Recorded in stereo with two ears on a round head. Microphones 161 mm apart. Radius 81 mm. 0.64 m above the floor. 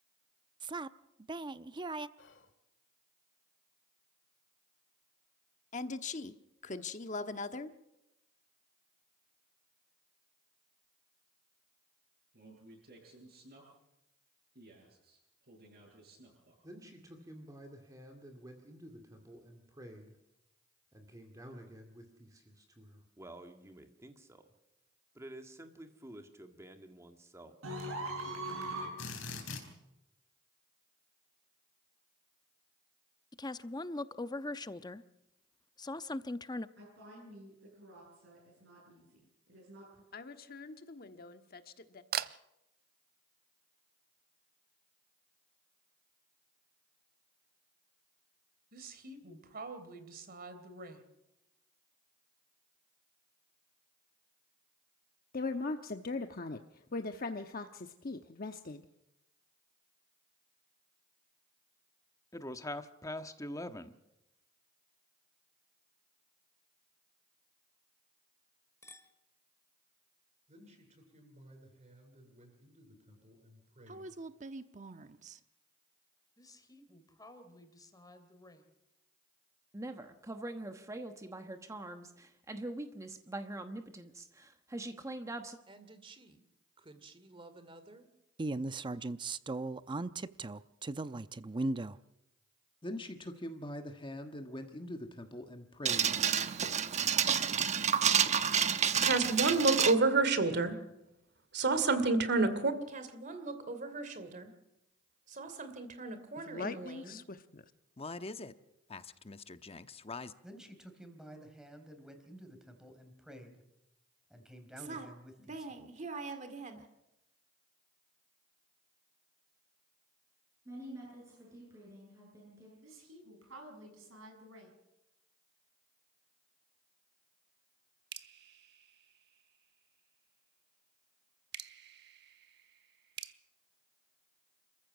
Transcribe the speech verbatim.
Slap, bang, here I am. And did she? Could she love another? Won't we take some snuff? He asks, holding out his snuff box. Then she took him by the hand and went into the temple and prayed, and came down again with Theseus to her. Well, you may think so, but it is simply foolish to abandon oneself. He cast one look over her shoulder, saw something turn. I find me the Karatza is not easy. It is not. I returned to the window and fetched it then. This heat will probably decide the rain. There were marks of dirt upon it, where the friendly fox's feet had rested. It was half past eleven. Then she took him by the hand and went into the temple and prayed. How is old Betty Barnes? This heat will probably decide the rain. Never, covering her frailty by her charms, and her weakness by her omnipotence, has she claimed absolute. And did she? Could she love another? He and the sergeant stole on tiptoe to the lighted window. Then she took him by the hand and went into the temple and prayed. Cast one look over her shoulder, saw something turn a corner. Cast one look over her shoulder, saw something turn a corner. With lightning in the lane. Swiftness. What is it? Asked Mister Jenks, rise. Then she took him by the hand and went into the temple and prayed, and came down Slap, again with Theseus. Bang! Here I am again. Many methods for deep breathing have been given. This heat will probably decide the rain.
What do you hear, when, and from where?
0.6 s a woman speaking: 25° right (ahead or behind), 0.6 m
2.2 s whispering: 70° left (ahead or behind), 1.9 m
5.7 s a woman speaking: 40° left (ahead or behind), 1.0 m
12.3 s a man speaking: 55° right (ahead or behind), 8.5 m
16.6 s a man speaking: 20° right (ahead or behind), 2.5 m
23.2 s a man speaking: 15° right (ahead or behind), 1.8 m
27.6 s a clap: 85° right, 6.5 m
29.0 s a drill: 70° left (ahead or behind), 4 m
33.3 s a woman speaking: 20° left (ahead or behind), 0.7 m
36.8 s a woman speaking: 60° right (ahead or behind), 9.5 m
40.1 s a woman speaking: 50° left (ahead or behind), 1.4 m
42.1 s a camera shutter: 50° right (ahead or behind), 0.6 m
48.7 s a woman speaking: 50° right (ahead or behind), 3 m
55.3 s a woman speaking: 50° left (ahead or behind), 0.9 m
62.3 s a man speaking: 15° left (ahead or behind), 1.0 m
68.8 s a clink: 15° left (ahead or behind), 1.9 m
70.5 s a man speaking: 40° right (ahead or behind), 8.5 m
73.9 s a woman speaking: 40° right (ahead or behind), 0.9 m
76.4 s a woman speaking: 20° left (ahead or behind), 3 m
79.7 s a woman speaking: 15° right (ahead or behind), 1.1 m
85.7 s a woman speaking: 25° right (ahead or behind), 2 m
88.4 s a man speaking: 25° right (ahead or behind), 0.5 m
92.8 s a man speaking: 25° left (ahead or behind), 1.5 m
95.8 s dripping: 35° right (ahead or behind), 0.9 m
99.0 s a woman speaking: 60° right (ahead or behind), 2.5 m
102.8 s a woman speaking: 40° right (ahead or behind), 2.5 m
106.4 s a woman speaking: 45° left (ahead or behind), 0.9 m
108.0 s a man speaking: 30° left (ahead or behind), 0.8 m
110.4 s a man speaking: 5° right (ahead or behind), 3.5 m
114.8 s a woman speaking: 40° right (ahead or behind), 2 m
120.7 s a woman speaking: 15° right (ahead or behind), 9 m
122.8 s a woman speaking: 75° right (ahead or behind), 6.5 m
128.1 s dripping: 55° right (ahead or behind), 1.0 m